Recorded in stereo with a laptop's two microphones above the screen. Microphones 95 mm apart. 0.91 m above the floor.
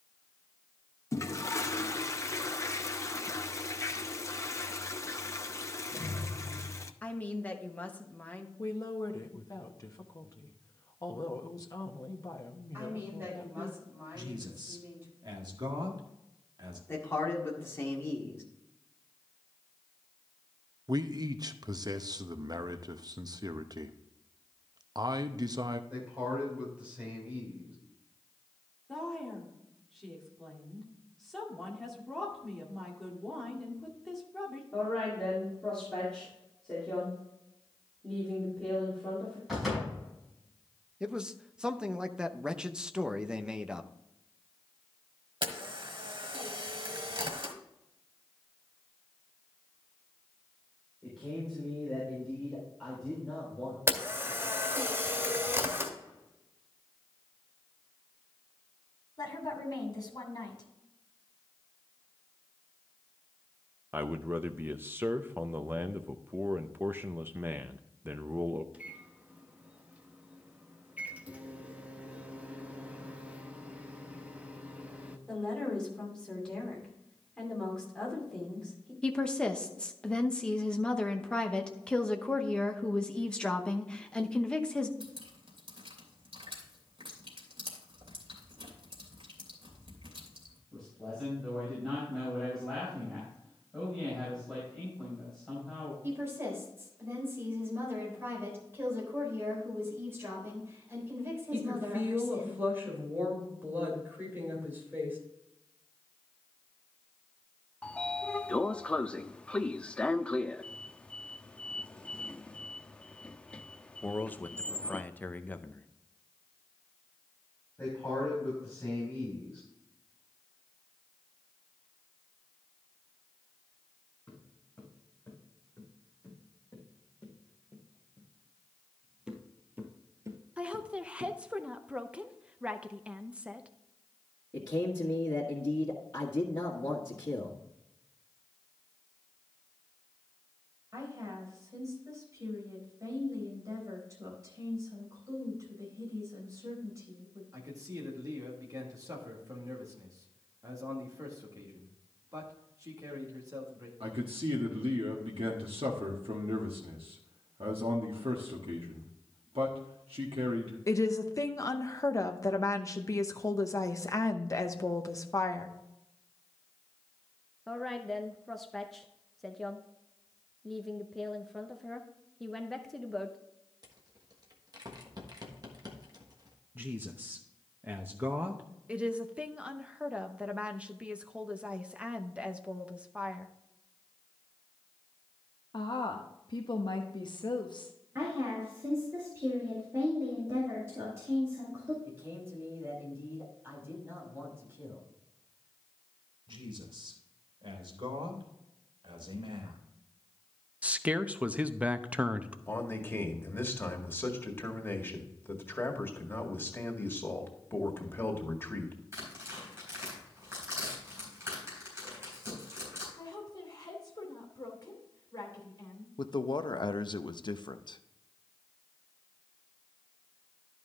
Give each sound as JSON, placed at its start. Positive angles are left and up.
{"t": 1.1, "sound": "a toilet flushing", "side_deg": 35, "distance_m": 0.7}
{"t": 7.0, "sound": "a woman speaking", "side_deg": 20, "distance_m": 1.1}
{"t": 8.6, "sound": "a woman speaking", "side_deg": 40, "distance_m": 1.2}
{"t": 12.7, "sound": "a woman speaking", "side_deg": -20, "distance_m": 5.5}
{"t": 14.1, "sound": "a man speaking", "side_deg": -50, "distance_m": 1.6}
{"t": 16.9, "sound": "a man speaking", "side_deg": 25, "distance_m": 1.9}
{"t": 20.9, "sound": "a man speaking", "side_deg": -45, "distance_m": 0.7}
{"t": 25.9, "sound": "a man speaking", "side_deg": -15, "distance_m": 3.5}
{"t": 28.9, "sound": "a woman speaking", "side_deg": 0, "distance_m": 2.0}
{"t": 34.7, "sound": "a woman speaking", "side_deg": 10, "distance_m": 2.5}
{"t": 39.5, "sound": "a door slam", "side_deg": 0, "distance_m": 5.0}
{"t": 41.0, "sound": "a man speaking", "side_deg": -10, "distance_m": 0.5}
{"t": 45.4, "sound": "a camera shutter", "side_deg": -65, "distance_m": 1.4}
{"t": 51.0, "sound": "a man speaking", "side_deg": 5, "distance_m": 3.5}
{"t": 53.9, "sound": "a camera shutter", "side_deg": -30, "distance_m": 1.7}
{"t": 59.2, "sound": "a woman speaking", "side_deg": 45, "distance_m": 2.5}
{"t": 63.9, "sound": "a man speaking", "side_deg": -20, "distance_m": 0.5}
{"t": 68.7, "sound": "a microwave", "side_deg": -15, "distance_m": 0.7}
{"t": 75.3, "sound": "a woman speaking", "side_deg": 10, "distance_m": 3.0}
{"t": 79.0, "sound": "a woman speaking", "side_deg": 10, "distance_m": 0.8}
{"t": 85.0, "sound": "dripping", "side_deg": -80, "distance_m": 2.5}
{"t": 90.7, "sound": "a man speaking", "side_deg": 5, "distance_m": 4.0}
{"t": 96.0, "sound": "a woman speaking", "side_deg": -25, "distance_m": 4.0}
{"t": 101.5, "sound": "a woman speaking", "side_deg": -20, "distance_m": 3.5}
{"t": 107.8, "sound": "a sliding door", "side_deg": 10, "distance_m": 0.5}
{"t": 114.0, "sound": "a man speaking", "side_deg": 20, "distance_m": 0.6}
{"t": 117.8, "sound": "a man speaking", "side_deg": 20, "distance_m": 4.5}
{"t": 124.3, "sound": "footsteps", "side_deg": 25, "distance_m": 4.5}
{"t": 130.6, "sound": "a woman speaking", "side_deg": -10, "distance_m": 0.7}
{"t": 134.5, "sound": "a man speaking", "side_deg": 45, "distance_m": 1.8}
{"t": 140.9, "sound": "a woman speaking", "side_deg": -35, "distance_m": 3.5}
{"t": 147.5, "sound": "a man speaking", "side_deg": -35, "distance_m": 1.8}
{"t": 154.0, "sound": "a man speaking", "side_deg": -80, "distance_m": 1.3}
{"t": 160.9, "sound": "a woman speaking", "side_deg": 35, "distance_m": 0.8}
{"t": 167.7, "sound": "a woman speaking", "side_deg": 5, "distance_m": 0.6}
{"t": 173.8, "sound": "a rattle", "side_deg": -45, "distance_m": 1.3}
{"t": 176.8, "sound": "a man speaking", "side_deg": -20, "distance_m": 0.8}
{"t": 178.9, "sound": "a woman speaking", "side_deg": -10, "distance_m": 0.6}
{"t": 185.7, "sound": "a woman speaking", "side_deg": 55, "distance_m": 0.8}
{"t": 188.2, "sound": "a woman speaking", "side_deg": -30, "distance_m": 2.0}
{"t": 192.0, "sound": "a man speaking", "side_deg": -25, "distance_m": 5.5}
{"t": 196.5, "sound": "a man speaking", "side_deg": -70, "distance_m": 3.0}
{"t": 200.8, "sound": "a man speaking", "side_deg": -15, "distance_m": 0.7}
{"t": 202.7, "sound": "a man speaking", "side_deg": 25, "distance_m": 1.9}
{"t": 209.1, "sound": "tearing paper", "side_deg": -30, "distance_m": 4.0}
{"t": 213.2, "sound": "a woman speaking", "side_deg": 45, "distance_m": 2.5}
{"t": 216.2, "sound": "a man speaking", "side_deg": 55, "distance_m": 0.5}